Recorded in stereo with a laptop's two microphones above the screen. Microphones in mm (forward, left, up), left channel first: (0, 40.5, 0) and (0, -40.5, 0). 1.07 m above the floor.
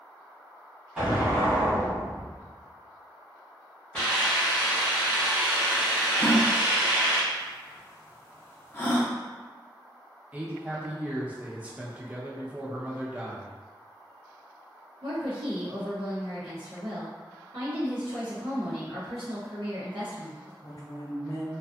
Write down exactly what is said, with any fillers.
Eight happy years they had spent together before her mother died. Nor could he, overruling her against her will, find in his choice of homeowning or personal career investment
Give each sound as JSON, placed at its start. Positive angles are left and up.
{"t": 1.0, "sound": "an explosion", "side_deg": -10, "distance_m": 1.1}
{"t": 3.9, "sound": "a hiss", "side_deg": 15, "distance_m": 1.2}
{"t": 6.2, "sound": "a gasp", "side_deg": 30, "distance_m": 0.6}
{"t": 10.3, "sound": "a man speaking", "side_deg": -20, "distance_m": 0.5}
{"t": 15.0, "sound": "a woman speaking", "side_deg": -80, "distance_m": 0.9}
{"t": 20.6, "sound": "a woman speaking", "side_deg": 45, "distance_m": 0.8}